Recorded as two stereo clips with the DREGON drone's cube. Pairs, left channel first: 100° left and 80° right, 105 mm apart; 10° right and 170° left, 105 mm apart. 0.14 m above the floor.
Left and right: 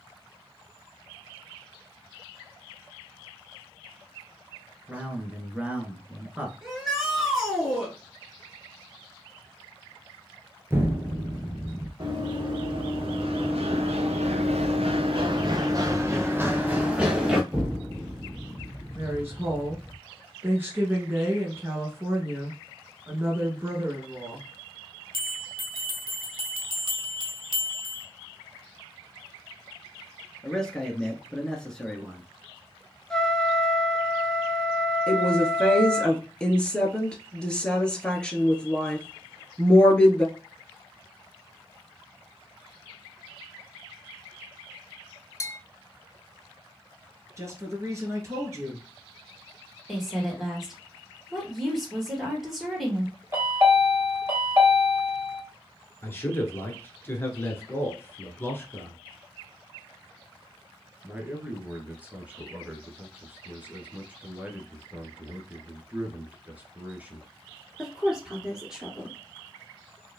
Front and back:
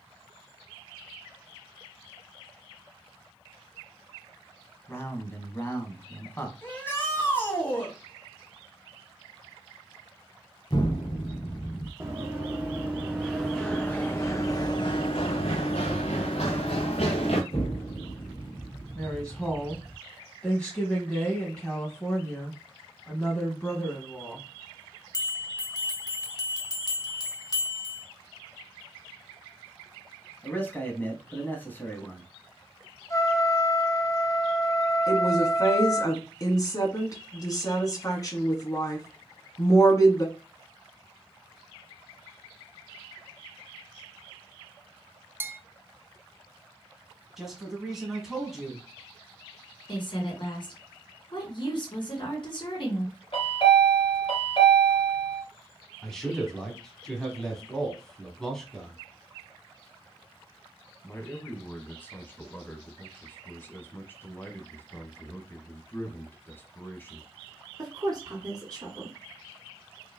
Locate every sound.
4.9 s a man speaking: 30° right, 1.1 m
6.6 s a shout: 5° left, 1.7 m
10.7 s an explosion: 25° right, 0.8 m
12.0 s running footsteps: 120° right, 1.6 m; by 17.4 s 5° left, 1.6 m
17.5 s an explosion: 5° right, 1.9 m
18.9 s a woman speaking: 70° right, 1.4 m
25.1 s a bell: 55° right, 1.2 m
30.4 s a man speaking: 30° left, 1.1 m
33.1 s a trumpet: 20° left, 0.5 m
35.1 s a woman speaking: 25° left, 1.4 m
45.4 s a bell: 115° left, 0.5 m
47.4 s a man speaking: 105° right, 1.6 m
49.9 s a woman speaking: 10° left, 2.5 m
53.3 s a chime: 20° right, 2.5 m
56.0 s a man speaking: 70° left, 1.2 m
61.0 s a man speaking: 35° right, 1.1 m
67.8 s a woman speaking: 160° right, 2 m